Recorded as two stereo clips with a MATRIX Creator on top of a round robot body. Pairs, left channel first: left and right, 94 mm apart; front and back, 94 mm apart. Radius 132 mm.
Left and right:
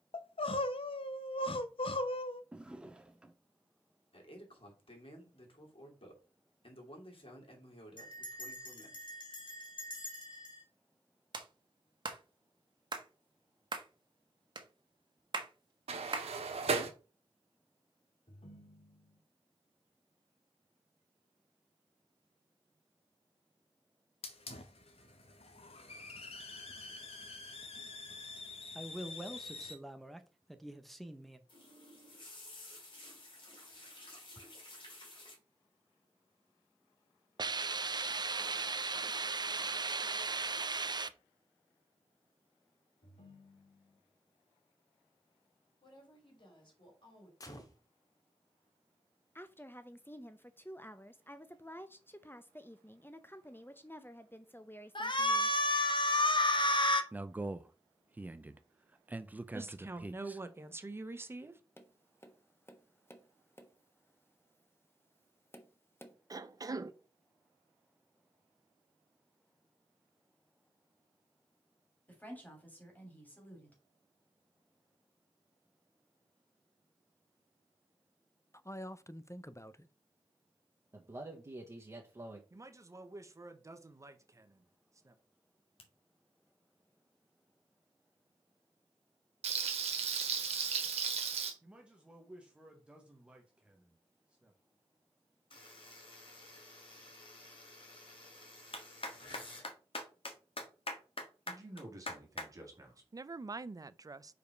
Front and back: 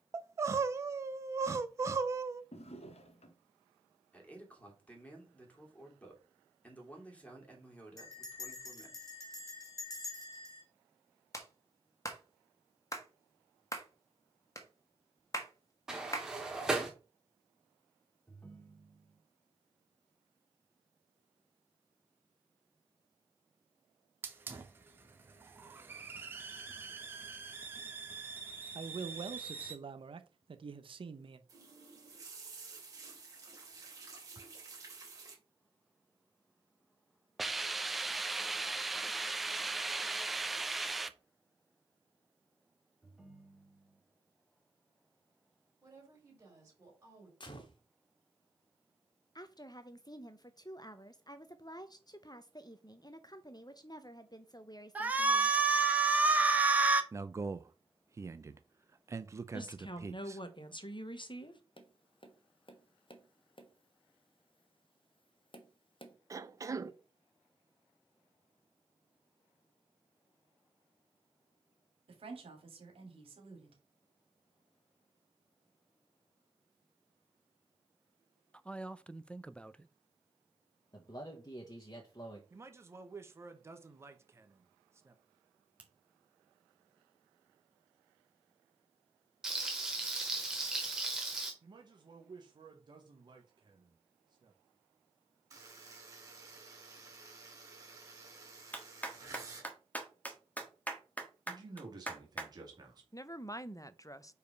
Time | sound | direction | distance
0.1 | crying | 120° left | 0.5 m
2.5 | a drawer | 10° right | 0.6 m
4.1 | a man speaking | 75° left | 2.5 m
8.0 | a bell | 55° left | 3 m
11.3 | a clap | 55° right | 1.4 m
15.9 | a sliding door | 95° right | 1.0 m
18.3 | a ringtone | 75° left | 0.9 m
24.2 | a hiss | 110° left | 0.6 m
28.8 | a man speaking | straight behind | 0.8 m
31.5 | a running tap | 125° left | 3 m
34.4 | a thud | 120° left | 4 m
37.4 | a hiss | 95° right | 0.7 m
43.0 | a ringtone | 90° left | 1.4 m
45.8 | a woman speaking | 115° left | 3.5 m
47.4 | a gunshot | 40° left | 0.9 m
49.4 | a woman speaking | 30° left | 0.7 m
55.0 | a shout | 110° left | 1.7 m
57.1 | a man speaking | 150° right | 0.6 m
59.5 | a woman speaking | 25° right | 1.1 m
61.8 | tapping | 25° left | 1.2 m
66.3 | a cough | 130° right | 0.8 m
72.1 | a woman speaking | 165° left | 2.5 m
78.5 | a man speaking | 70° left | 0.7 m
80.9 | a man speaking | 40° right | 1.3 m
82.5 | a man speaking | 130° right | 1.3 m
85.8 | a finger snap | 105° left | 2 m
89.4 | frying | 95° right | 1.1 m
91.6 | a man speaking | 165° right | 1.3 m
95.5 | a buzzer | 125° left | 3.5 m
98.7 | a clap | 75° left | 1.5 m
101.5 | a man speaking | 140° right | 2.0 m
103.1 | a woman speaking | 45° right | 0.6 m